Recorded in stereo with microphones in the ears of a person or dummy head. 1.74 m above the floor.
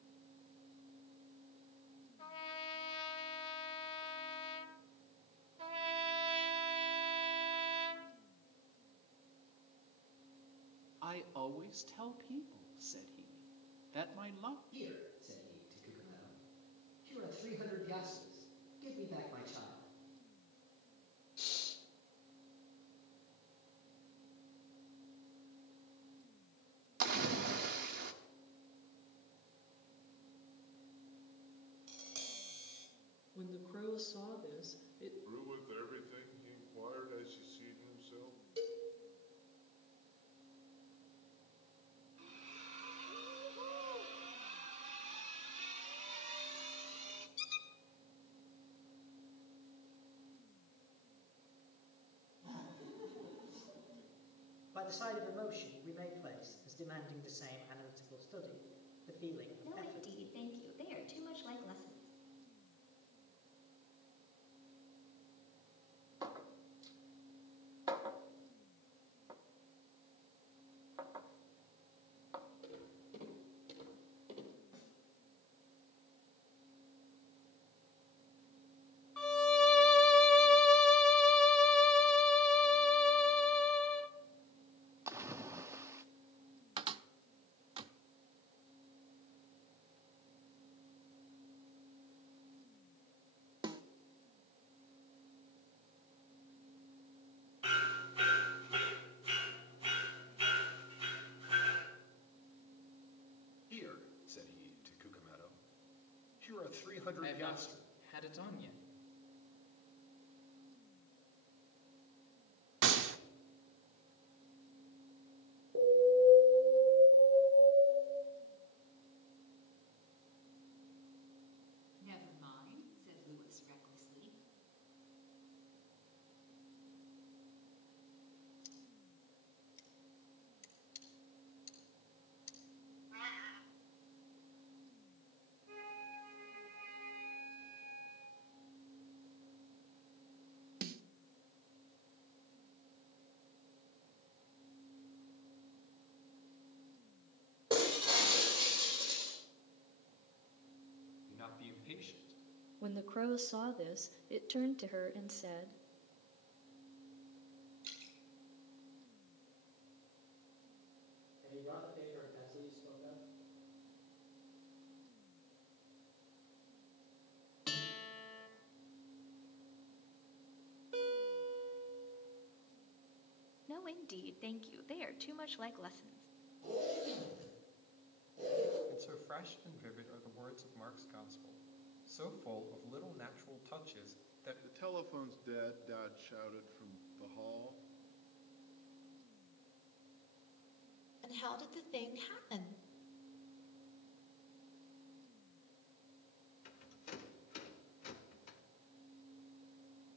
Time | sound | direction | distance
2.2 | a trumpet | 35° left (ahead or behind) | 1.7 m
5.6 | a trumpet | 30° right (ahead or behind) | 1.5 m
11.0 | a woman speaking | 35° right (ahead or behind) | 0.9 m
14.7 | a man speaking | 60° right (ahead or behind) | 5 m
21.4 | breathing | 60° left (ahead or behind) | 2.5 m
27.0 | a splash | 60° right (ahead or behind) | 1.7 m
31.9 | tapping | 70° right (ahead or behind) | 6.5 m
33.4 | a woman speaking | 10° left (ahead or behind) | 6 m
35.2 | a man speaking | 40° right (ahead or behind) | 2.5 m
38.6 | a cowbell | 35° right (ahead or behind) | 3.5 m
42.2 | a splash | 45° right (ahead or behind) | 1.0 m
47.4 | a squeak | 60° left (ahead or behind) | 3 m
52.4 | laughter | 35° right (ahead or behind) | 3 m
54.7 | a man speaking | 10° right (ahead or behind) | 8 m
59.6 | a woman speaking | 40° left (ahead or behind) | 3.5 m
66.2 | a clink | 20° right (ahead or behind) | 1.3 m
72.6 | footsteps | 45° right (ahead or behind) | 6 m
74.7 | a snare drum | 25° right (ahead or behind) | 5.5 m
79.2 | a violin | 10° left (ahead or behind) | 1.3 m
85.1 | a splash | 10° right (ahead or behind) | 0.6 m
86.8 | a cupboard door | 30° right (ahead or behind) | 0.5 m
93.6 | a snare drum | 30° right (ahead or behind) | 0.6 m
97.6 | hammering | 35° right (ahead or behind) | 6 m
103.7 | a man speaking | 10° left (ahead or behind) | 3 m
107.2 | a man speaking | 80° left | 2.5 m
112.8 | a gunshot | 75° right (ahead or behind) | 0.9 m
115.8 | an alarm | 85° right | 6 m
122.0 | a woman speaking | 75° right (ahead or behind) | 5 m
128.6 | scissors | 20° left (ahead or behind) | 5.5 m
133.1 | a cat meowing | 65° right (ahead or behind) | 2.5 m
135.7 | a flute | 55° right (ahead or behind) | 1.7 m
140.8 | a snare drum | 50° right (ahead or behind) | 0.6 m
147.7 | breaking glass | 35° right (ahead or behind) | 5 m
151.3 | a man speaking | 30° left (ahead or behind) | 4 m
152.8 | a woman speaking | 45° right (ahead or behind) | 0.7 m
157.8 | dripping | 80° right | 7 m
161.4 | a man speaking | 55° right (ahead or behind) | 8 m
167.7 | a guitar | 10° left (ahead or behind) | 3.5 m
170.9 | a guitar | 45° right (ahead or behind) | 2.5 m
173.7 | a woman speaking | centre (ahead or behind) | 0.9 m
176.6 | a zipper | 40° right (ahead or behind) | 8 m
178.9 | a man speaking | 20° right (ahead or behind) | 2 m
184.6 | a man speaking | 55° right (ahead or behind) | 0.8 m
191.2 | a woman speaking | 35° left (ahead or behind) | 1.8 m
196.7 | a rattle | 40° left (ahead or behind) | 1.7 m